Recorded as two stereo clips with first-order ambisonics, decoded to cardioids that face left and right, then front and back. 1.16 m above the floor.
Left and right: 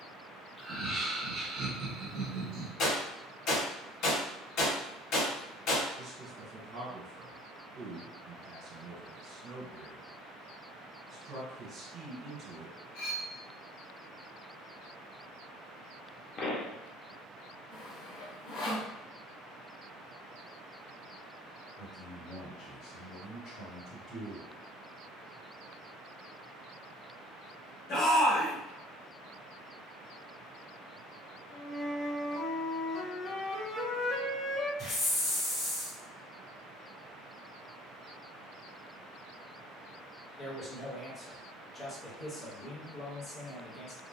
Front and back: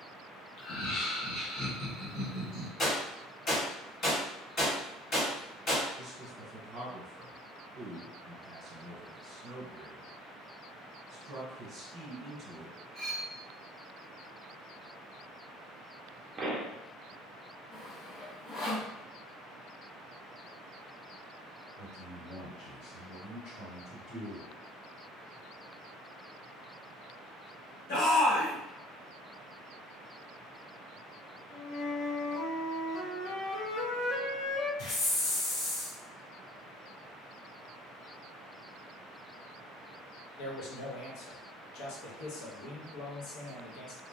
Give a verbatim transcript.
This was the photographer who, in passing over the snowbird, struck his ski into it. What do you want, Jason? What are you trying to do? Die! There was no answer, just the hiss of wind-blown sand against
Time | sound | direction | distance
0.6 | laughter | 10° right | 0.9 m
2.8 | a gunshot | 60° left | 1.8 m
6.0 | a man speaking | 130° right | 1.4 m
12.9 | cutlery clinking | 90° left | 2.0 m
16.4 | a pop | 125° left | 0.6 m
17.7 | sawing | 45° left | 1.8 m
21.8 | a man speaking | 45° left | 1.5 m
27.9 | a shout | 30° left | 1.3 m
31.5 | a flute | 30° left | 1.0 m
34.8 | a hiss | 35° left | 1.4 m
40.4 | a man speaking | 20° left | 0.9 m